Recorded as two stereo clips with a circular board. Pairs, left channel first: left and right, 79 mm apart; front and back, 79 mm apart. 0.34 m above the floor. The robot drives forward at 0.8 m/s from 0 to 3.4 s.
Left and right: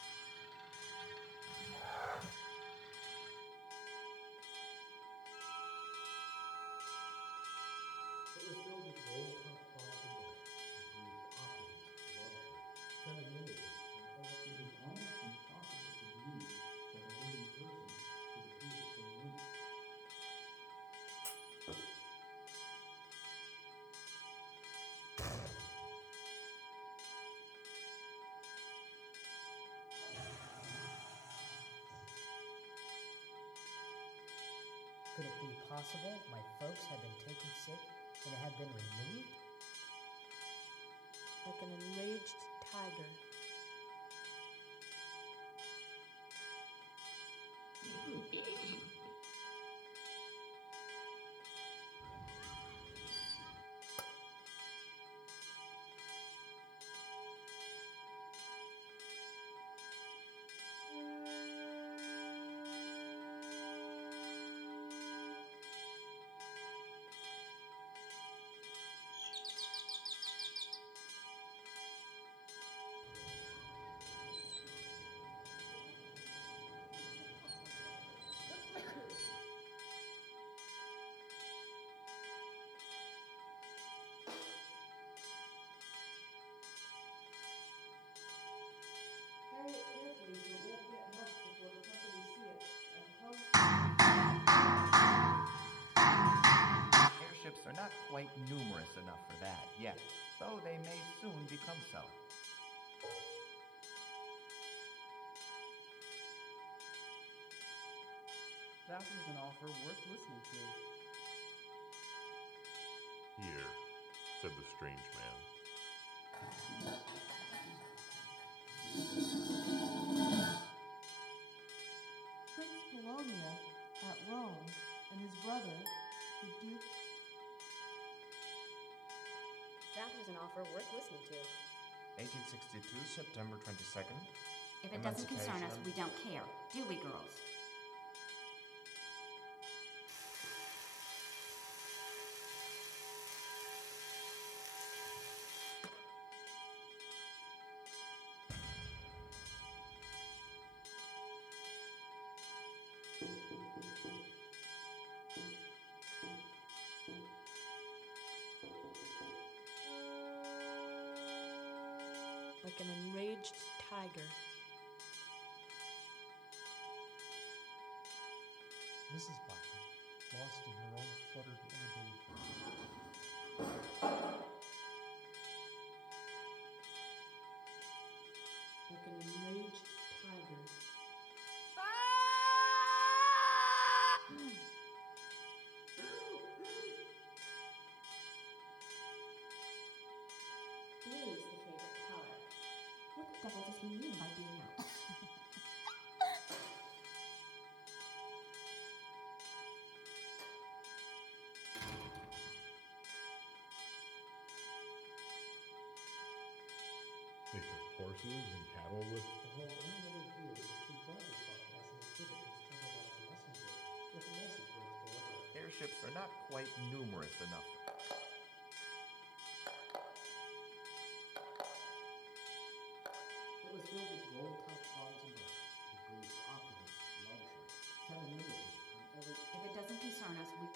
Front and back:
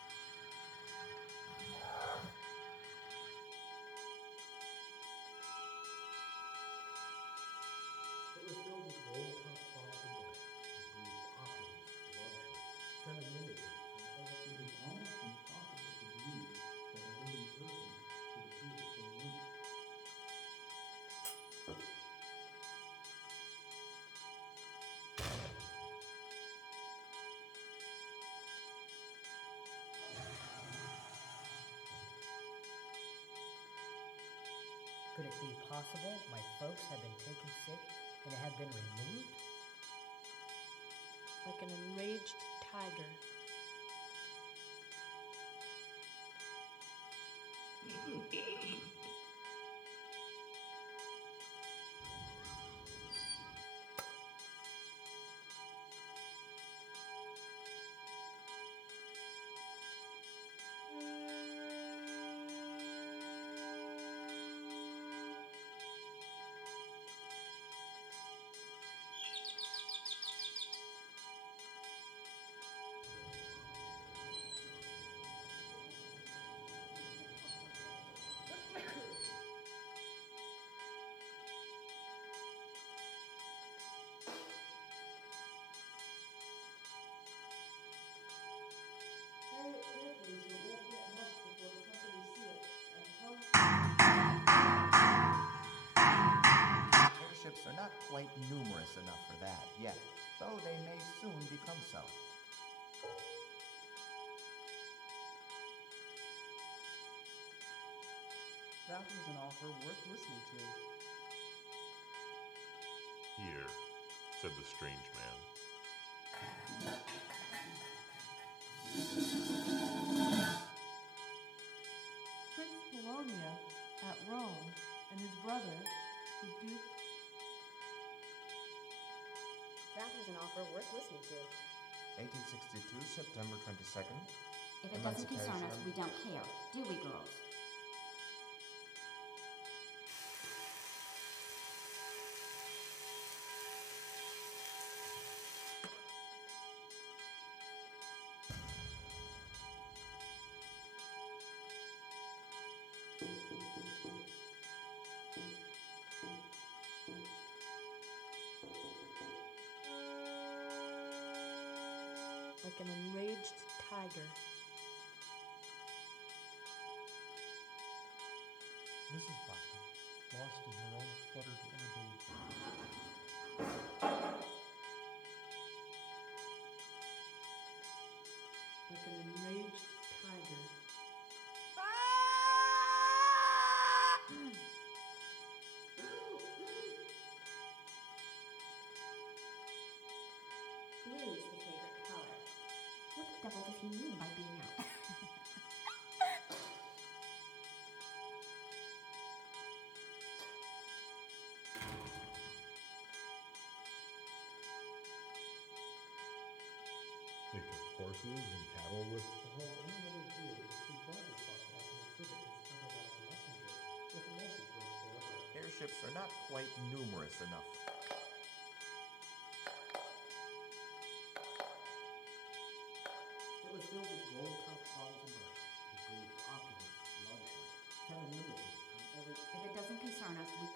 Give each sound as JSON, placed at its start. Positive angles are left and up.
{"t": 1.5, "sound": "a cat meowing", "azimuth_deg": -5, "distance_m": 1.3}
{"t": 5.3, "sound": "a violin", "azimuth_deg": -5, "distance_m": 9.0}
{"t": 8.3, "sound": "a man speaking", "azimuth_deg": 110, "distance_m": 5.0}
{"t": 14.4, "sound": "a man speaking", "azimuth_deg": -95, "distance_m": 8.5}
{"t": 21.2, "sound": "a clunk", "azimuth_deg": -45, "distance_m": 2.0}
{"t": 25.2, "sound": "a gunshot", "azimuth_deg": 95, "distance_m": 1.6}
{"t": 29.9, "sound": "a toilet flushing", "azimuth_deg": -135, "distance_m": 8.5}
{"t": 35.1, "sound": "a man speaking", "azimuth_deg": 60, "distance_m": 1.7}
{"t": 41.5, "sound": "a woman speaking", "azimuth_deg": 105, "distance_m": 1.0}
{"t": 47.8, "sound": "a squeak", "azimuth_deg": 60, "distance_m": 0.7}
{"t": 52.0, "sound": "a squeak", "azimuth_deg": 10, "distance_m": 0.6}
{"t": 54.0, "sound": "tapping", "azimuth_deg": 105, "distance_m": 1.3}
{"t": 60.9, "sound": "a flute", "azimuth_deg": -85, "distance_m": 7.5}
{"t": 69.1, "sound": "a doorbell", "azimuth_deg": -70, "distance_m": 2.5}
{"t": 73.0, "sound": "a squeak", "azimuth_deg": -170, "distance_m": 3.0}
{"t": 78.5, "sound": "a sneeze", "azimuth_deg": 105, "distance_m": 2.0}
{"t": 84.3, "sound": "a snare drum", "azimuth_deg": -50, "distance_m": 8.5}
{"t": 89.5, "sound": "a woman speaking", "azimuth_deg": -45, "distance_m": 10.0}
{"t": 93.5, "sound": "hammering", "azimuth_deg": -130, "distance_m": 0.8}
{"t": 97.2, "sound": "a man speaking", "azimuth_deg": -160, "distance_m": 2.0}
{"t": 103.0, "sound": "dishes clattering", "azimuth_deg": -115, "distance_m": 8.5}
{"t": 108.9, "sound": "a woman speaking", "azimuth_deg": 30, "distance_m": 2.0}
{"t": 113.4, "sound": "a man speaking", "azimuth_deg": -90, "distance_m": 0.9}
{"t": 116.3, "sound": "dishes clattering", "azimuth_deg": 85, "distance_m": 1.3}
{"t": 122.6, "sound": "a woman speaking", "azimuth_deg": 65, "distance_m": 2.0}
{"t": 125.9, "sound": "a clink", "azimuth_deg": -125, "distance_m": 1.9}
{"t": 129.9, "sound": "a woman speaking", "azimuth_deg": 175, "distance_m": 1.6}
{"t": 132.2, "sound": "a man speaking", "azimuth_deg": 5, "distance_m": 2.0}
{"t": 134.8, "sound": "a woman speaking", "azimuth_deg": -5, "distance_m": 3.0}
{"t": 140.1, "sound": "frying", "azimuth_deg": -50, "distance_m": 8.5}
{"t": 145.8, "sound": "chopping", "azimuth_deg": 50, "distance_m": 4.5}
{"t": 148.5, "sound": "an explosion", "azimuth_deg": -145, "distance_m": 0.9}
{"t": 153.2, "sound": "knocking", "azimuth_deg": -95, "distance_m": 9.5}
{"t": 159.8, "sound": "a flute", "azimuth_deg": -100, "distance_m": 0.8}
{"t": 162.6, "sound": "a woman speaking", "azimuth_deg": 0, "distance_m": 1.0}
{"t": 169.1, "sound": "a man speaking", "azimuth_deg": -115, "distance_m": 1.5}
{"t": 172.3, "sound": "a drawer", "azimuth_deg": 75, "distance_m": 5.5}
{"t": 178.9, "sound": "a woman speaking", "azimuth_deg": -70, "distance_m": 4.5}
{"t": 181.8, "sound": "a shout", "azimuth_deg": 145, "distance_m": 1.8}
{"t": 184.3, "sound": "throat clearing", "azimuth_deg": 110, "distance_m": 1.7}
{"t": 186.0, "sound": "breathing", "azimuth_deg": 145, "distance_m": 3.5}
{"t": 191.0, "sound": "a woman speaking", "azimuth_deg": -120, "distance_m": 7.0}
{"t": 193.2, "sound": "a woman speaking", "azimuth_deg": -75, "distance_m": 3.5}
{"t": 194.8, "sound": "a giggle", "azimuth_deg": 60, "distance_m": 0.9}
{"t": 196.5, "sound": "breaking glass", "azimuth_deg": -40, "distance_m": 5.0}
{"t": 201.7, "sound": "a door slam", "azimuth_deg": -125, "distance_m": 5.5}
{"t": 207.5, "sound": "a man speaking", "azimuth_deg": 30, "distance_m": 1.4}
{"t": 209.4, "sound": "a man speaking", "azimuth_deg": -120, "distance_m": 9.5}
{"t": 215.5, "sound": "a man speaking", "azimuth_deg": -150, "distance_m": 1.3}
{"t": 217.9, "sound": "an alarm clock", "azimuth_deg": -100, "distance_m": 2.5}
{"t": 223.6, "sound": "a man speaking", "azimuth_deg": -65, "distance_m": 4.0}
{"t": 229.5, "sound": "a woman speaking", "azimuth_deg": -125, "distance_m": 4.0}